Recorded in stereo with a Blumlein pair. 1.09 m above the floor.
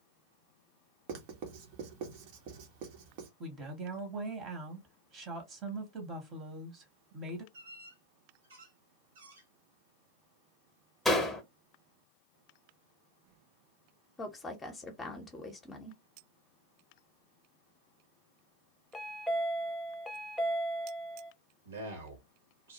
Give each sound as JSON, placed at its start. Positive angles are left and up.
{"t": 1.1, "sound": "writing", "azimuth_deg": -45, "distance_m": 0.6}
{"t": 3.4, "sound": "a woman speaking", "azimuth_deg": -30, "distance_m": 0.8}
{"t": 7.5, "sound": "a squeak", "azimuth_deg": -65, "distance_m": 1.0}
{"t": 11.1, "sound": "a door slam", "azimuth_deg": 5, "distance_m": 0.8}
{"t": 14.2, "sound": "a woman speaking", "azimuth_deg": 15, "distance_m": 0.7}
{"t": 18.9, "sound": "a chime", "azimuth_deg": 5, "distance_m": 0.6}
{"t": 21.6, "sound": "a man speaking", "azimuth_deg": -65, "distance_m": 0.9}